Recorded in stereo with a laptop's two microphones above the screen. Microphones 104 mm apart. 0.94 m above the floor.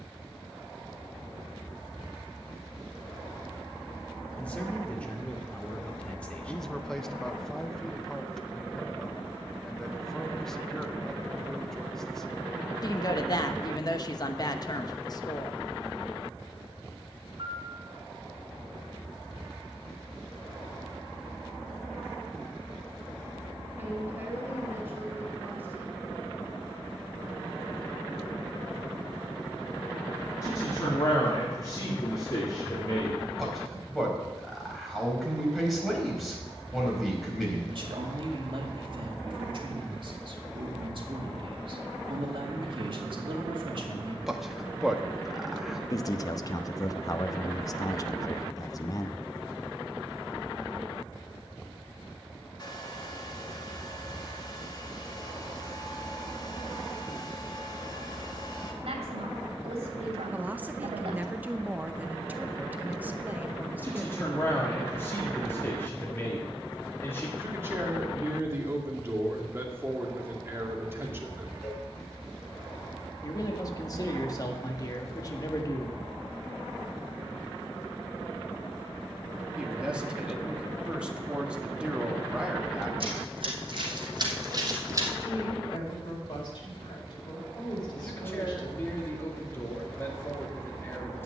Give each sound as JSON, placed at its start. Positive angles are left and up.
{"t": 4.4, "sound": "a man speaking", "side_deg": 10, "distance_m": 2.0}
{"t": 6.5, "sound": "a man speaking", "side_deg": 5, "distance_m": 0.6}
{"t": 12.8, "sound": "a woman speaking", "side_deg": 40, "distance_m": 1.0}
{"t": 17.4, "sound": "a piano", "side_deg": -55, "distance_m": 2.0}
{"t": 23.8, "sound": "a woman speaking", "side_deg": -20, "distance_m": 3.5}
{"t": 30.4, "sound": "a man speaking", "side_deg": 35, "distance_m": 2.5}
{"t": 33.4, "sound": "a man speaking", "side_deg": 0, "distance_m": 4.5}
{"t": 37.7, "sound": "a man speaking", "side_deg": -55, "distance_m": 2.5}
{"t": 44.3, "sound": "a man speaking", "side_deg": -5, "distance_m": 1.4}
{"t": 45.9, "sound": "a man speaking", "side_deg": 35, "distance_m": 0.7}
{"t": 52.6, "sound": "a hair dryer", "side_deg": 40, "distance_m": 1.8}
{"t": 58.8, "sound": "a woman speaking", "side_deg": -75, "distance_m": 2.5}
{"t": 60.3, "sound": "a woman speaking", "side_deg": -15, "distance_m": 0.6}
{"t": 63.8, "sound": "a man speaking", "side_deg": 20, "distance_m": 1.7}
{"t": 67.4, "sound": "a man speaking", "side_deg": -25, "distance_m": 2.5}
{"t": 71.6, "sound": "a cowbell", "side_deg": 5, "distance_m": 4.5}
{"t": 73.2, "sound": "a man speaking", "side_deg": 35, "distance_m": 1.6}
{"t": 79.6, "sound": "a man speaking", "side_deg": -10, "distance_m": 1.7}
{"t": 83.0, "sound": "running footsteps", "side_deg": -60, "distance_m": 3.5}
{"t": 85.2, "sound": "a woman speaking", "side_deg": 45, "distance_m": 4.5}
{"t": 88.0, "sound": "a man speaking", "side_deg": 20, "distance_m": 2.5}